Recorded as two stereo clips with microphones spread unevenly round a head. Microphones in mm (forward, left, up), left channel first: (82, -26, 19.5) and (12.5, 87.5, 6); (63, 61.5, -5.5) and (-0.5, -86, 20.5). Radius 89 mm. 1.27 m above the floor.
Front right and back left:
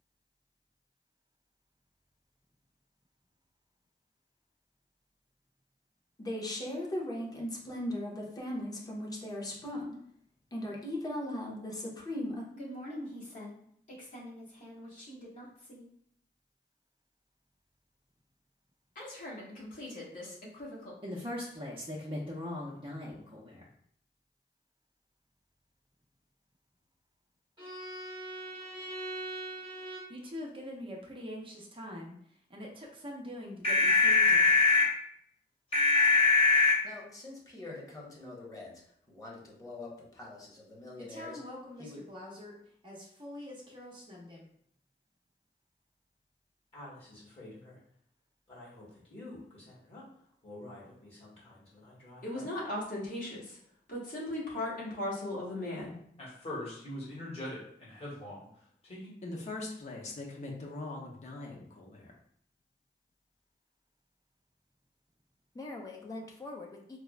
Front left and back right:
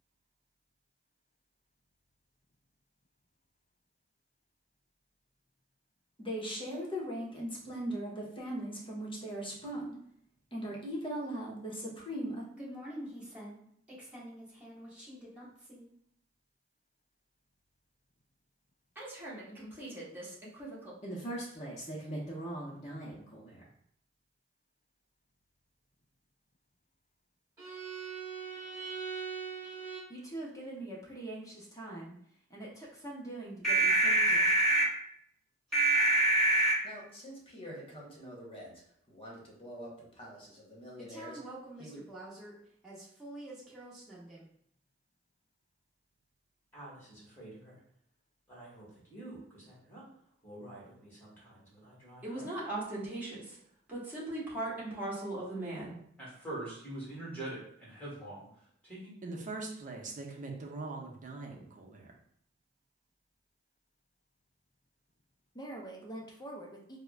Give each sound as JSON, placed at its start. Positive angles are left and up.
{"t": 6.2, "sound": "a woman speaking", "azimuth_deg": 5, "distance_m": 0.9}
{"t": 12.5, "sound": "a woman speaking", "azimuth_deg": -30, "distance_m": 1.9}
{"t": 18.9, "sound": "a woman speaking", "azimuth_deg": -35, "distance_m": 1.4}
{"t": 21.0, "sound": "a woman speaking", "azimuth_deg": 95, "distance_m": 0.6}
{"t": 27.6, "sound": "a violin", "azimuth_deg": -175, "distance_m": 1.1}
{"t": 30.1, "sound": "a woman speaking", "azimuth_deg": 115, "distance_m": 0.6}
{"t": 33.6, "sound": "an alarm", "azimuth_deg": -15, "distance_m": 1.6}
{"t": 36.8, "sound": "a man speaking", "azimuth_deg": 10, "distance_m": 1.2}
{"t": 41.0, "sound": "a woman speaking", "azimuth_deg": 150, "distance_m": 0.6}
{"t": 46.7, "sound": "a woman speaking", "azimuth_deg": -10, "distance_m": 1.5}
{"t": 52.2, "sound": "a woman speaking", "azimuth_deg": -30, "distance_m": 1.6}
{"t": 56.2, "sound": "a man speaking", "azimuth_deg": -10, "distance_m": 1.3}
{"t": 59.2, "sound": "a woman speaking", "azimuth_deg": -80, "distance_m": 0.7}
{"t": 65.5, "sound": "a woman speaking", "azimuth_deg": 10, "distance_m": 0.5}